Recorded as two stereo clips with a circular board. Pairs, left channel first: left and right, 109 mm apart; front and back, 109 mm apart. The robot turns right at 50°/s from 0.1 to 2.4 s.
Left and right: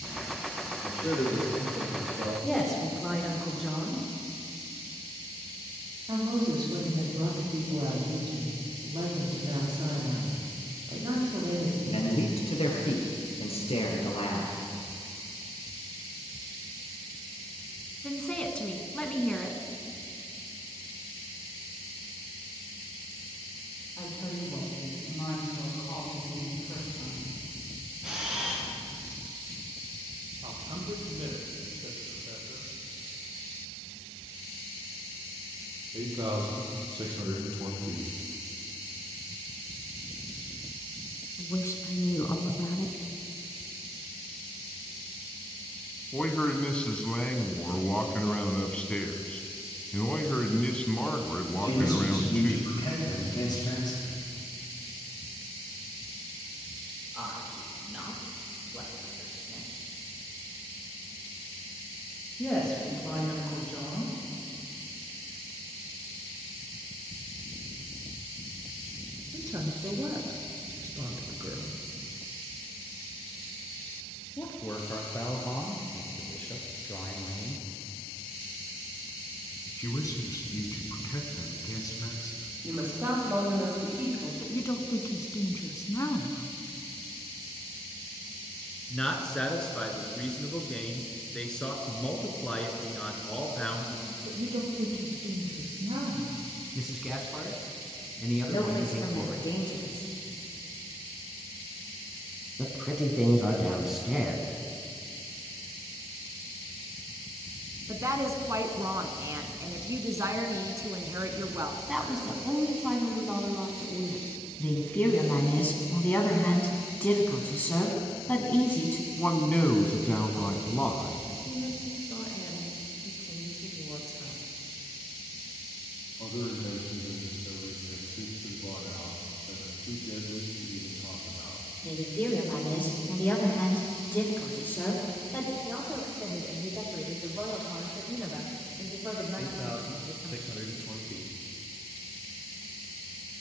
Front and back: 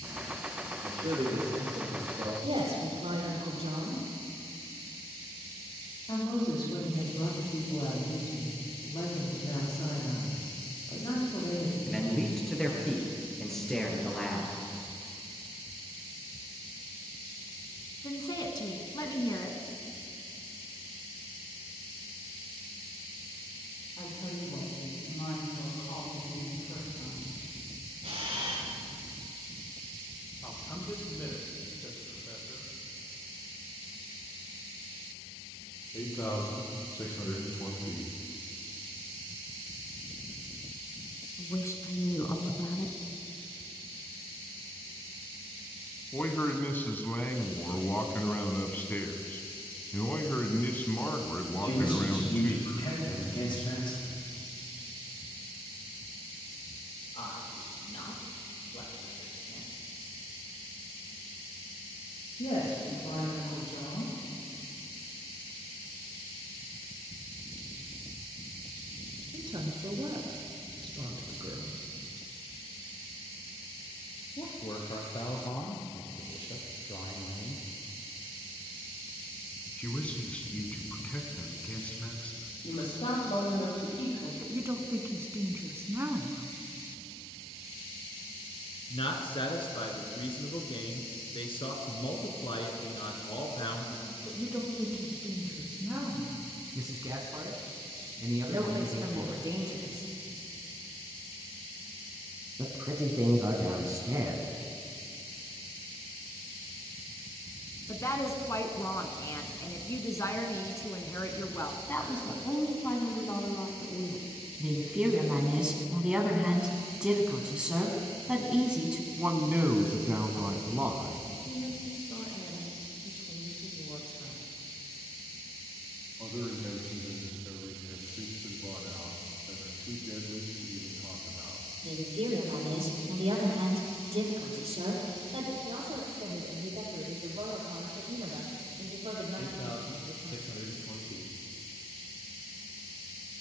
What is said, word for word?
Yes, replied Uncle John. Now Moses, when he had brought the people out of Egypt, led them to Mount Sinai, but not till they had and then leaped to their feet and stared at the lad. Then say it to me. Let me hear it. I tell you what, do you mind if I call his name Herson? I'll come to commit it, said the professor. eight thousand six hundred twelve feet. I wish I knew all about it. I heard Missus Langmore walking around upstairs, and I heard Miss Margaret walking around too. Against Master. I did not, replied Mister Smith. Yes, replied Uncle John. In time for what? Responded the girl. What work art thou upon? Asked the bishop, drawing rein. Ulysses you to protect them against Master. You must stop long enough to eat them. But you don't think he's dangerous now, Mom? Not satisfied with reasonable gain, they sought to multiply it beyond all bounds. But you don't think he's dangerous now, Mom? Missus Gaspard? Any other no place for more dangers. The pretty things are downstairs. But that is quite wrong, Aunt, and if you desire me to inherit your wealth... That was the only five hundred dollar lot that we owned. The inferior man is, on the other hand, difficult to serve, but easy to... One knows a downright lie. Ulysses saw Annie. He came towards her. Other inventions and discoveries have since been brought out that are too deadly to even talk about. The inferior man is, on the other hand, difficult to serve, but he also extended and redecorated the royal palace at Nineveh and devoted money to eight thousand six hundred twenty feet.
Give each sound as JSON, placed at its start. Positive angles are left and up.
{"t": 0.8, "sound": "a man speaking", "azimuth_deg": 160, "distance_m": 6.5}
{"t": 2.4, "sound": "a woman speaking", "azimuth_deg": 175, "distance_m": 7.0}
{"t": 6.1, "sound": "a woman speaking", "azimuth_deg": -45, "distance_m": 7.0}
{"t": 11.9, "sound": "a man speaking", "azimuth_deg": 85, "distance_m": 3.0}
{"t": 18.0, "sound": "a woman speaking", "azimuth_deg": 15, "distance_m": 1.6}
{"t": 24.0, "sound": "a woman speaking", "azimuth_deg": 25, "distance_m": 7.5}
{"t": 28.0, "sound": "a camera shutter", "azimuth_deg": -175, "distance_m": 5.5}
{"t": 30.4, "sound": "a man speaking", "azimuth_deg": -70, "distance_m": 4.0}
{"t": 35.9, "sound": "a man speaking", "azimuth_deg": -55, "distance_m": 4.0}
{"t": 41.4, "sound": "a woman speaking", "azimuth_deg": 45, "distance_m": 1.3}
{"t": 46.1, "sound": "a man speaking", "azimuth_deg": 30, "distance_m": 1.1}
{"t": 51.6, "sound": "a man speaking", "azimuth_deg": 40, "distance_m": 7.5}
{"t": 57.1, "sound": "a man speaking", "azimuth_deg": -5, "distance_m": 4.5}
{"t": 62.4, "sound": "a woman speaking", "azimuth_deg": 5, "distance_m": 6.0}
{"t": 69.3, "sound": "a woman speaking", "azimuth_deg": -145, "distance_m": 2.5}
{"t": 74.4, "sound": "a man speaking", "azimuth_deg": 25, "distance_m": 2.5}
{"t": 79.8, "sound": "a man speaking", "azimuth_deg": 70, "distance_m": 1.8}
{"t": 82.6, "sound": "a woman speaking", "azimuth_deg": -20, "distance_m": 6.0}
{"t": 84.4, "sound": "a woman speaking", "azimuth_deg": 130, "distance_m": 1.2}
{"t": 88.9, "sound": "a man speaking", "azimuth_deg": 10, "distance_m": 2.0}
{"t": 94.2, "sound": "a woman speaking", "azimuth_deg": -95, "distance_m": 5.5}
{"t": 96.8, "sound": "a man speaking", "azimuth_deg": 180, "distance_m": 1.4}
{"t": 98.5, "sound": "a woman speaking", "azimuth_deg": 135, "distance_m": 4.0}
{"t": 102.6, "sound": "a man speaking", "azimuth_deg": -170, "distance_m": 1.4}
{"t": 107.9, "sound": "a woman speaking", "azimuth_deg": -45, "distance_m": 1.3}
{"t": 111.9, "sound": "a woman speaking", "azimuth_deg": -15, "distance_m": 1.5}
{"t": 114.6, "sound": "a woman speaking", "azimuth_deg": 120, "distance_m": 1.4}
{"t": 119.2, "sound": "a man speaking", "azimuth_deg": 145, "distance_m": 1.2}
{"t": 121.3, "sound": "a woman speaking", "azimuth_deg": 35, "distance_m": 3.5}
{"t": 126.2, "sound": "a man speaking", "azimuth_deg": 105, "distance_m": 4.5}
{"t": 131.8, "sound": "a woman speaking", "azimuth_deg": 165, "distance_m": 6.0}
{"t": 135.6, "sound": "a woman speaking", "azimuth_deg": -165, "distance_m": 6.5}
{"t": 139.4, "sound": "a man speaking", "azimuth_deg": 0, "distance_m": 2.5}